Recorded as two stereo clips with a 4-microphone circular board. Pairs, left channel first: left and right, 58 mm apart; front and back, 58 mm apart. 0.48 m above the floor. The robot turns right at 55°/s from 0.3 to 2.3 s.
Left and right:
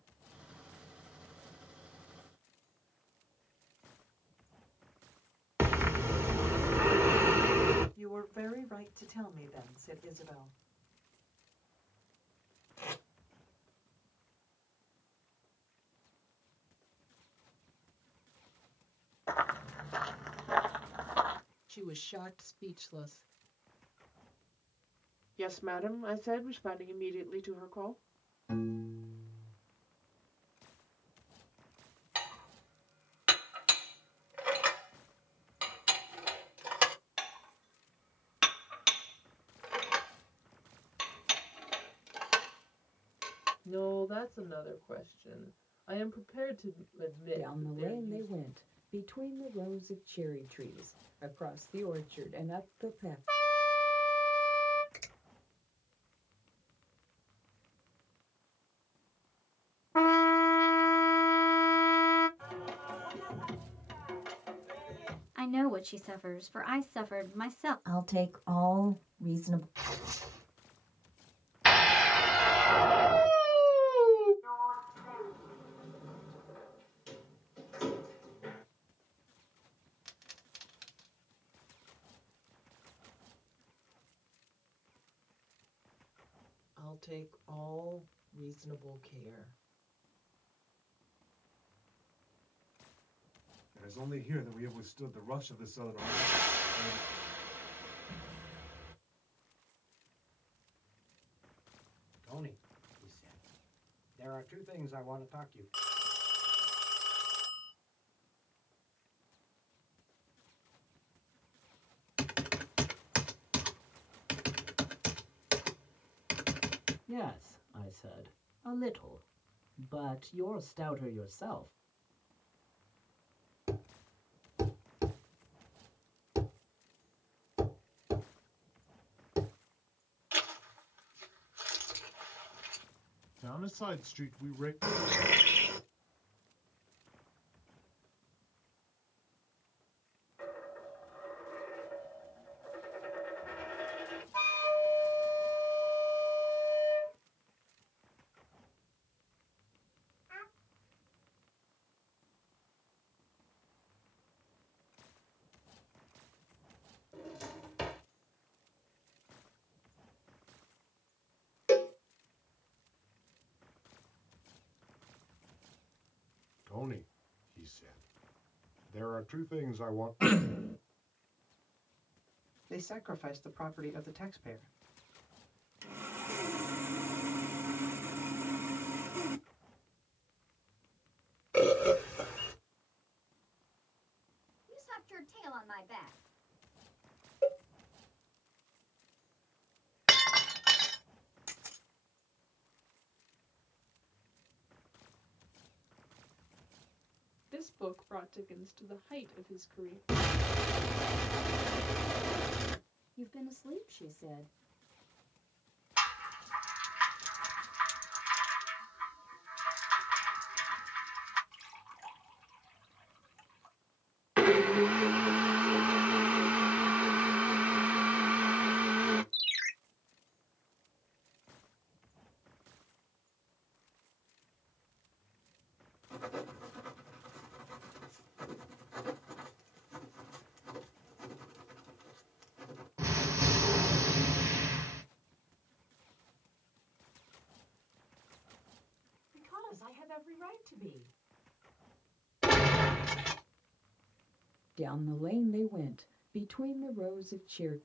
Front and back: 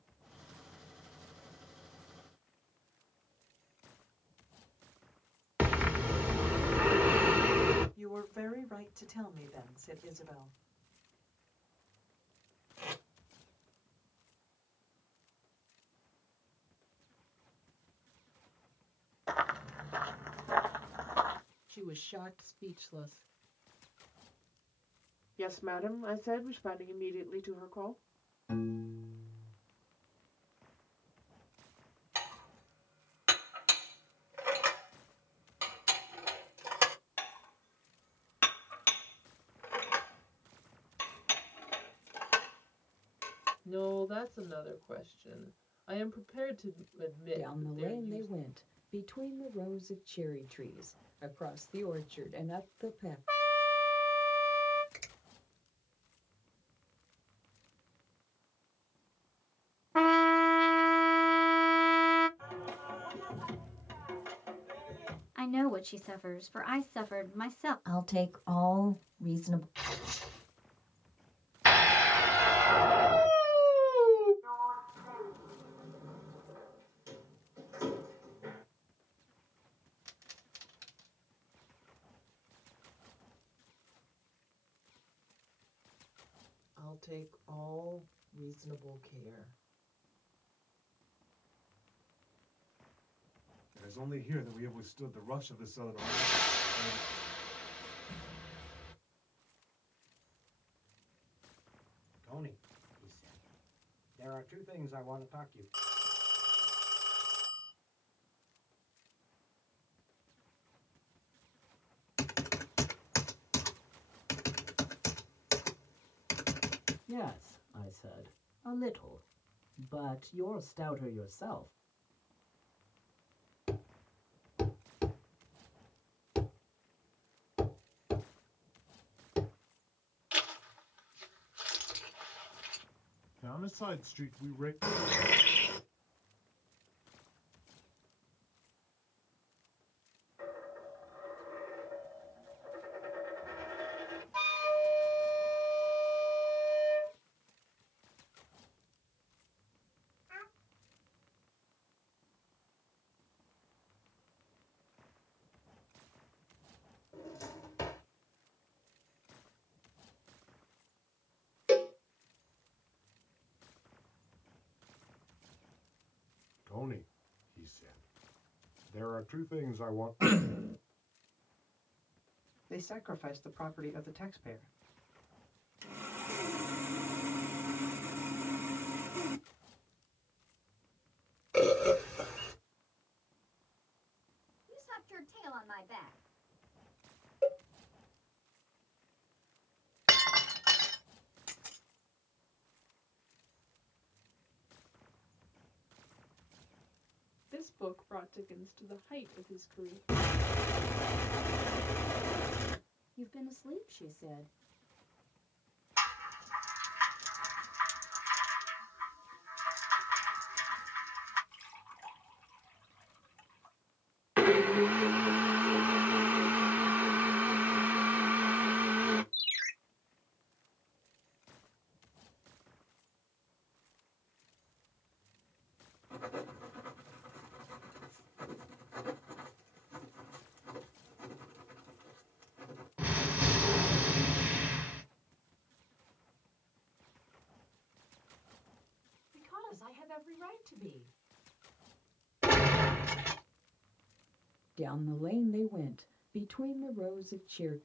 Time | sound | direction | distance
5.6 | breathing | 125° right | 1.1 m
8.0 | a woman speaking | 115° left | 1.6 m
12.8 | tape being pulled | 130° left | 1.1 m
19.3 | running footsteps | 95° left | 0.6 m
21.7 | a woman speaking | 165° left | 0.8 m
25.4 | a woman speaking | 15° left | 0.8 m
28.5 | a piano | 50° left | 0.8 m
32.1 | dishes clattering | 150° right | 1.0 m
37.2 | dishes clattering | 15° right | 0.5 m
43.6 | a woman speaking | 100° left | 1.0 m
47.4 | a woman speaking | 70° right | 0.8 m
53.3 | a trumpet | 160° left | 1.8 m
54.9 | a finger snap | 115° left | 1.7 m
60.0 | a trumpet | 100° left | 0.5 m
62.4 | singing | 170° right | 1.7 m
65.3 | a woman speaking | 45° right | 0.7 m
67.8 | a woman speaking | 65° right | 1.1 m
69.8 | tearing paper | 90° right | 0.9 m
71.7 | a scream | 170° right | 1.7 m
74.4 | a sliding door | 170° left | 0.9 m
80.0 | a pop | 175° right | 1.6 m
86.8 | a woman speaking | 170° right | 1.2 m
93.8 | a man speaking | 145° right | 1.6 m
96.0 | breathing | 65° right | 0.6 m
102.2 | a man speaking | 165° left | 1.8 m
105.7 | a phone ringing | 175° right | 1.2 m
112.2 | typing on a keyboard | 25° right | 0.7 m
117.1 | a man speaking | 25° left | 1.0 m
123.7 | a thud | 75° right | 0.6 m
130.3 | a zipper | 120° right | 0.9 m
133.4 | a man speaking | 25° left | 1.1 m
134.8 | a bird | 50° right | 0.7 m
140.4 | a dropped coin | 160° left | 1.2 m
144.3 | a flute | 120° left | 1.8 m
150.3 | a child speaking | 145° left | 1.4 m
157.1 | a drawer | straight ahead | 0.8 m
161.7 | a cowbell | 120° left | 0.9 m
166.7 | a man speaking | 20° left | 0.9 m
170.2 | throat clearing | 160° left | 1.1 m
172.7 | a man speaking | 35° left | 1.2 m
175.8 | sawing | 135° right | 0.5 m
181.5 | a bird | 70° left | 1.5 m
184.7 | a woman speaking | 170° left | 1.7 m
187.4 | a cowbell | 120° left | 1.2 m
190.1 | breaking glass | straight behind | 1.6 m
191.5 | a camera shutter | 125° right | 1.1 m
197.5 | a woman speaking | 25° right | 1.0 m
200.1 | an explosion | 5° left | 0.8 m
203.2 | a woman speaking | 50° left | 0.7 m
206.0 | a rattle | 150° right | 0.9 m
211.5 | a splash | 15° right | 1.3 m
214.4 | a blender | 140° right | 0.5 m
219.3 | a ringtone | 170° left | 1.4 m
226.1 | writing | 170° right | 1.2 m
233.0 | an explosion | 120° right | 1.0 m
239.3 | a woman speaking | 115° right | 1.6 m
242.4 | a gunshot | 170° left | 1.8 m
244.8 | a woman speaking | 140° right | 0.8 m